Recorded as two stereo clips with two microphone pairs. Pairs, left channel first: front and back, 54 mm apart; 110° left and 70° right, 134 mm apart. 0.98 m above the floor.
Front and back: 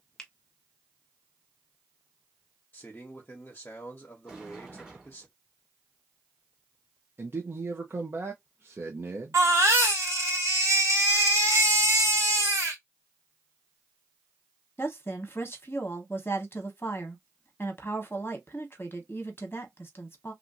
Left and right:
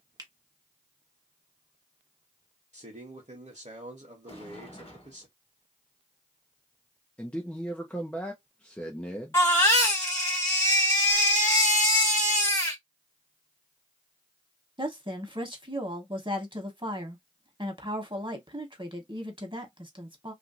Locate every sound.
0.2 s a finger snap: 55° right, 0.7 m
2.7 s a man speaking: 45° right, 0.9 m
4.3 s a sliding door: 110° left, 1.0 m
7.2 s a man speaking: 170° right, 0.6 m
9.3 s a baby crying: 170° left, 1.5 m
14.8 s a woman speaking: 30° right, 1.0 m